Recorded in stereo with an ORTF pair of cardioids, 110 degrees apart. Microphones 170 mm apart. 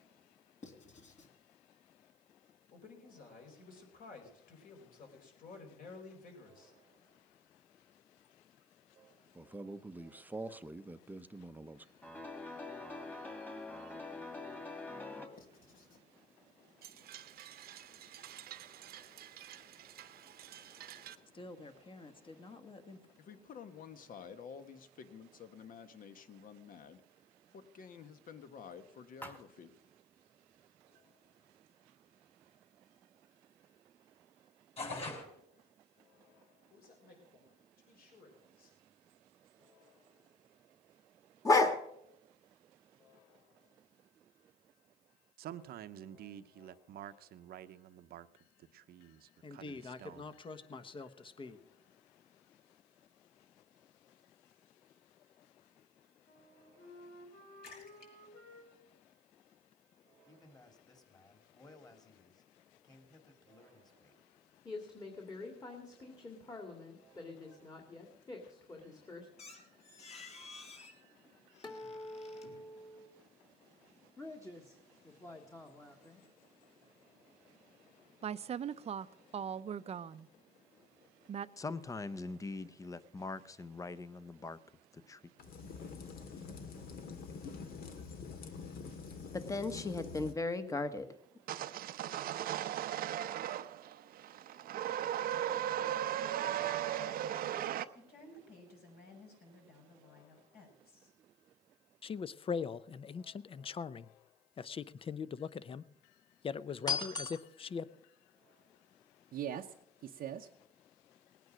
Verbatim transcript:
Opening his eyes, he was surprised to feel himself extraordinarily vigorous. Othello believes falsely that Desdemona loves him. Still, their parents did not let them... If we put on one side all these figments of an imagination run mad, what gain has been derived for geography? Who's that microphone? To be sure it is. Sometimes, indeed, he left marks in writing on the bark of the trees. Indeed, I could not trust myself to speak. Even as this man, loyal as he is, came hither to learn his fate. He is to make a very fine speech in Parliament, but it is not yet fixed what his first... Bridges, replied Tom, laughing. By seven o'clock, all were gone. That Sometimes, indeed, he left marks in writing on the bark of the tree. But then she had been very guarded. He turned the pages and ran his finger down the line of X. She was frail and ancient and charming as she continued to look at him, yet it was rather as if she had... Yes, he says.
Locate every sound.
0.6 s writing: 45° left, 3 m
2.7 s a man speaking: 55° left, 4.5 m
9.3 s a man speaking: 10° right, 0.8 m
12.0 s a piano: 10° left, 2 m
15.4 s writing: 60° left, 2 m
16.8 s a chime: 65° right, 1.0 m
21.3 s a woman speaking: 30° left, 1.6 m
23.2 s a man speaking: 55° left, 1.4 m
29.2 s a thud: 10° left, 1.6 m
34.8 s tearing paper: 35° left, 5.5 m
36.7 s a man speaking: 60° left, 5 m
41.5 s a dog barking: 20° left, 1.5 m
45.4 s a man speaking: 70° right, 0.9 m
49.4 s a man speaking: 30° left, 1.2 m
56.3 s a flute: 45° left, 4 m
57.6 s a splash: 65° left, 7 m
60.3 s a man speaking: 20° left, 3 m
64.7 s a woman speaking: 20° left, 2.5 m
69.4 s a squeak: 40° left, 4 m
71.6 s a guitar: 25° left, 2.5 m
74.2 s a man speaking: 15° left, 1.6 m
78.2 s a woman speaking: 40° right, 0.6 m
81.6 s a man speaking: 20° left, 0.7 m
85.4 s a crack: 65° left, 1.6 m
89.3 s a woman speaking: 20° left, 1.3 m
91.5 s sawing: 60° right, 0.7 m
98.0 s a woman speaking: 65° left, 7.5 m
102.0 s a man speaking: 30° left, 0.6 m
106.9 s breaking glass: 25° left, 2.5 m
109.3 s a man speaking: 60° right, 0.8 m